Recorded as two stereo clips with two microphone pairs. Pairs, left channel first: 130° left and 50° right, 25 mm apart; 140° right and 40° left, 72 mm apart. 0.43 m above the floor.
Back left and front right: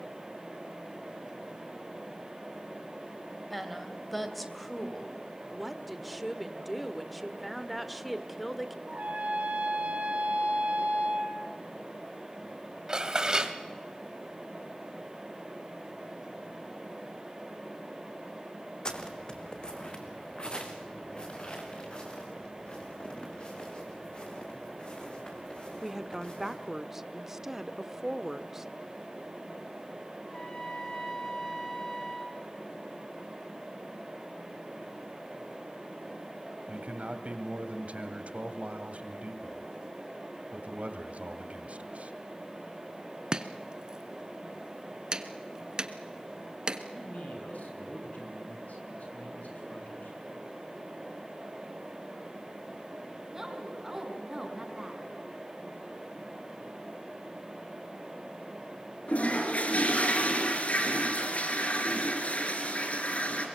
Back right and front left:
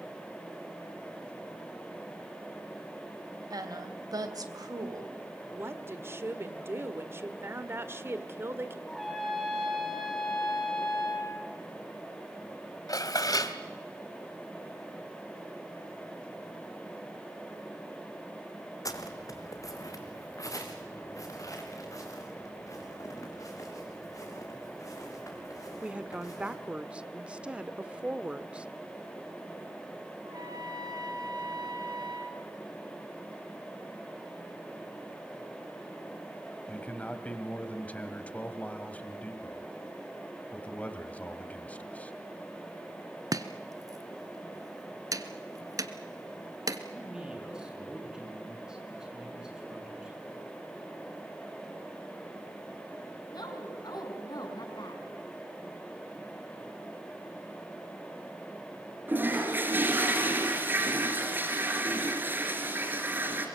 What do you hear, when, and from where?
3.5 s a woman speaking: 40° left, 2.5 m
5.5 s a woman speaking: 35° left, 1.6 m
8.9 s a trumpet: 55° right, 4 m
12.9 s dishes clattering: 110° right, 1.5 m
18.9 s footsteps: 175° right, 1.7 m; by 26.5 s straight behind, 8 m
25.8 s a woman speaking: straight ahead, 0.8 m
30.2 s a trumpet: 65° left, 3.5 m
36.7 s a man speaking: 70° right, 2.0 m
43.3 s chopping: 5° left, 1.1 m
46.9 s a man speaking: 120° left, 6 m
53.3 s a woman speaking: 120° right, 5.5 m
59.1 s a toilet flushing: 105° left, 3.5 m